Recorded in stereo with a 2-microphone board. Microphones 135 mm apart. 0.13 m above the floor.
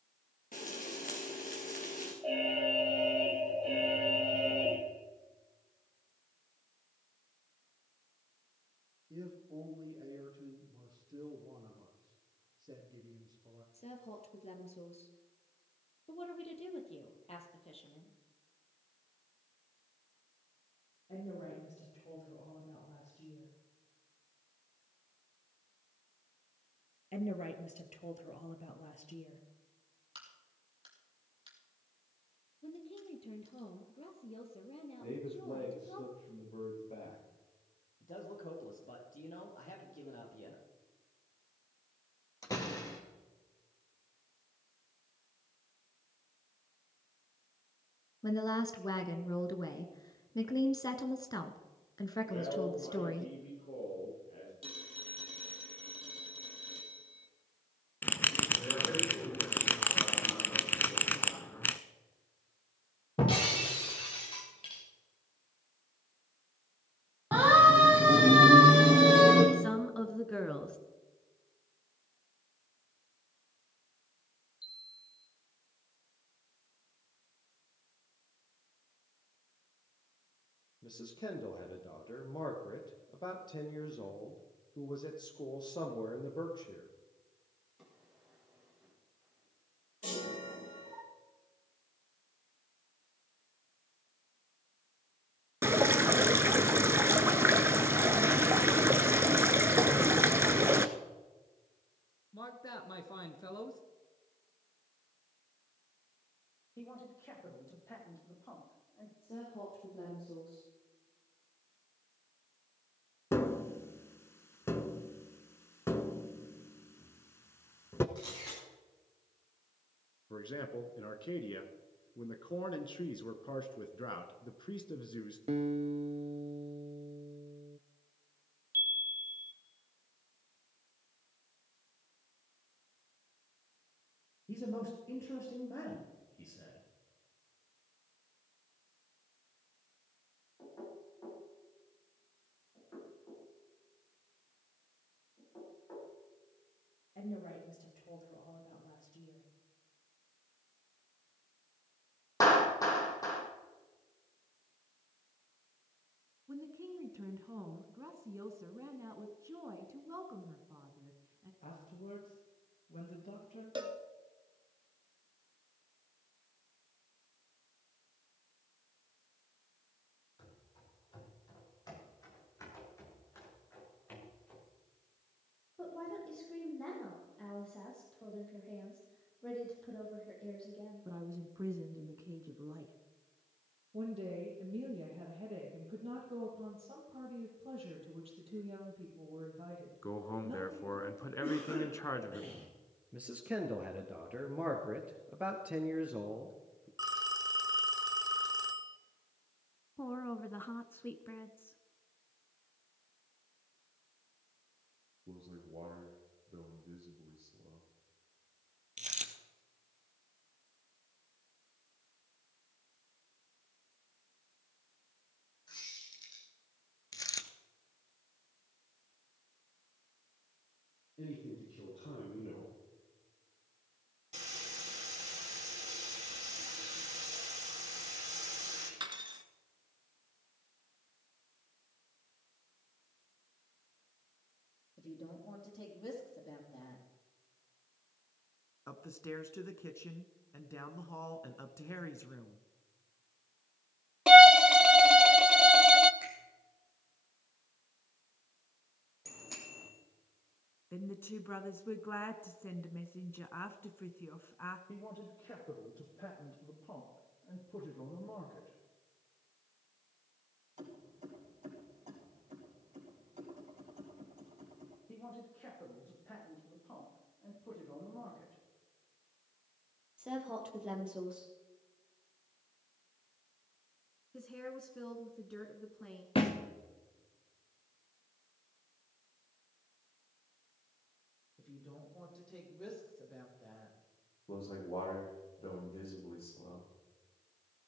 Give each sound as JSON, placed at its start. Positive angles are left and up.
{"t": 0.5, "sound": "frying", "side_deg": 85, "distance_m": 4.0}
{"t": 2.2, "sound": "an alarm", "side_deg": 5, "distance_m": 6.0}
{"t": 9.1, "sound": "a man speaking", "side_deg": -30, "distance_m": 3.5}
{"t": 13.7, "sound": "a woman speaking", "side_deg": 55, "distance_m": 2.5}
{"t": 16.1, "sound": "a woman speaking", "side_deg": 50, "distance_m": 3.0}
{"t": 21.1, "sound": "a woman speaking", "side_deg": 55, "distance_m": 6.0}
{"t": 27.1, "sound": "a woman speaking", "side_deg": 60, "distance_m": 2.0}
{"t": 30.1, "sound": "a crack", "side_deg": -35, "distance_m": 5.0}
{"t": 32.6, "sound": "a woman speaking", "side_deg": 45, "distance_m": 2.0}
{"t": 35.0, "sound": "a man speaking", "side_deg": 60, "distance_m": 7.5}
{"t": 38.0, "sound": "a man speaking", "side_deg": 75, "distance_m": 4.5}
{"t": 42.4, "sound": "a door slam", "side_deg": 25, "distance_m": 2.5}
{"t": 48.2, "sound": "a woman speaking", "side_deg": 30, "distance_m": 1.4}
{"t": 52.3, "sound": "a man speaking", "side_deg": 65, "distance_m": 8.0}
{"t": 54.6, "sound": "a phone ringing", "side_deg": -45, "distance_m": 2.5}
{"t": 58.0, "sound": "a bell", "side_deg": 15, "distance_m": 0.7}
{"t": 63.2, "sound": "breaking glass", "side_deg": 40, "distance_m": 4.5}
{"t": 67.3, "sound": "a siren", "side_deg": -15, "distance_m": 6.0}
{"t": 69.5, "sound": "a woman speaking", "side_deg": 5, "distance_m": 1.6}
{"t": 74.6, "sound": "a chime", "side_deg": 35, "distance_m": 1.9}
{"t": 80.8, "sound": "a man speaking", "side_deg": 35, "distance_m": 2.5}
{"t": 87.8, "sound": "a drawer", "side_deg": 0, "distance_m": 9.5}
{"t": 90.0, "sound": "a chime", "side_deg": 70, "distance_m": 6.5}
{"t": 95.6, "sound": "dripping", "side_deg": -20, "distance_m": 0.8}
{"t": 102.3, "sound": "a man speaking", "side_deg": 30, "distance_m": 1.5}
{"t": 106.8, "sound": "a man speaking", "side_deg": 20, "distance_m": 5.5}
{"t": 109.2, "sound": "a woman speaking", "side_deg": 40, "distance_m": 4.5}
{"t": 113.3, "sound": "tapping", "side_deg": 20, "distance_m": 0.6}
{"t": 118.2, "sound": "a camera shutter", "side_deg": 35, "distance_m": 9.0}
{"t": 120.3, "sound": "a man speaking", "side_deg": 35, "distance_m": 1.5}
{"t": 125.5, "sound": "a guitar", "side_deg": -55, "distance_m": 0.6}
{"t": 128.7, "sound": "a chime", "side_deg": -15, "distance_m": 1.8}
{"t": 134.5, "sound": "a man speaking", "side_deg": 20, "distance_m": 3.5}
{"t": 140.6, "sound": "knocking", "side_deg": 25, "distance_m": 9.5}
{"t": 147.2, "sound": "a woman speaking", "side_deg": 70, "distance_m": 5.5}
{"t": 152.4, "sound": "a clap", "side_deg": 25, "distance_m": 5.0}
{"t": 156.5, "sound": "a woman speaking", "side_deg": -20, "distance_m": 1.7}
{"t": 161.6, "sound": "a man speaking", "side_deg": 75, "distance_m": 9.0}
{"t": 163.8, "sound": "a cowbell", "side_deg": -35, "distance_m": 1.5}
{"t": 170.4, "sound": "running footsteps", "side_deg": 40, "distance_m": 7.5}
{"t": 175.8, "sound": "a woman speaking", "side_deg": 10, "distance_m": 5.5}
{"t": 181.1, "sound": "a woman speaking", "side_deg": -20, "distance_m": 1.2}
{"t": 183.9, "sound": "a woman speaking", "side_deg": -45, "distance_m": 4.5}
{"t": 190.0, "sound": "a man speaking", "side_deg": 20, "distance_m": 1.1}
{"t": 191.4, "sound": "a cough", "side_deg": 20, "distance_m": 8.5}
{"t": 193.1, "sound": "a man speaking", "side_deg": -10, "distance_m": 2.0}
{"t": 197.0, "sound": "a phone ringing", "side_deg": -25, "distance_m": 1.0}
{"t": 200.0, "sound": "a woman speaking", "side_deg": 15, "distance_m": 1.0}
{"t": 205.3, "sound": "a man speaking", "side_deg": -45, "distance_m": 2.5}
{"t": 209.0, "sound": "a dropped coin", "side_deg": -60, "distance_m": 1.4}
{"t": 215.7, "sound": "a squeak", "side_deg": 35, "distance_m": 6.0}
{"t": 217.1, "sound": "a dropped coin", "side_deg": 25, "distance_m": 0.9}
{"t": 221.2, "sound": "a man speaking", "side_deg": 75, "distance_m": 7.0}
{"t": 224.3, "sound": "frying", "side_deg": -60, "distance_m": 4.5}
{"t": 229.0, "sound": "cutlery clinking", "side_deg": -35, "distance_m": 1.1}
{"t": 235.0, "sound": "a woman speaking", "side_deg": 40, "distance_m": 4.0}
{"t": 238.9, "sound": "a man speaking", "side_deg": 20, "distance_m": 1.1}
{"t": 244.3, "sound": "a violin", "side_deg": -5, "distance_m": 0.5}
{"t": 246.2, "sound": "a finger snap", "side_deg": -10, "distance_m": 3.5}
{"t": 249.2, "sound": "a bicycle bell", "side_deg": 0, "distance_m": 4.0}
{"t": 250.9, "sound": "a woman speaking", "side_deg": 15, "distance_m": 1.1}
{"t": 254.9, "sound": "a man speaking", "side_deg": 30, "distance_m": 3.0}
{"t": 260.8, "sound": "keys jangling", "side_deg": -60, "distance_m": 4.0}
{"t": 265.1, "sound": "a man speaking", "side_deg": 15, "distance_m": 5.5}
{"t": 270.2, "sound": "a woman speaking", "side_deg": -5, "distance_m": 3.5}
{"t": 274.3, "sound": "a woman speaking", "side_deg": 5, "distance_m": 1.7}
{"t": 276.4, "sound": "a thud", "side_deg": 45, "distance_m": 2.0}
{"t": 281.6, "sound": "a woman speaking", "side_deg": 5, "distance_m": 6.0}
{"t": 284.5, "sound": "a man speaking", "side_deg": 45, "distance_m": 9.0}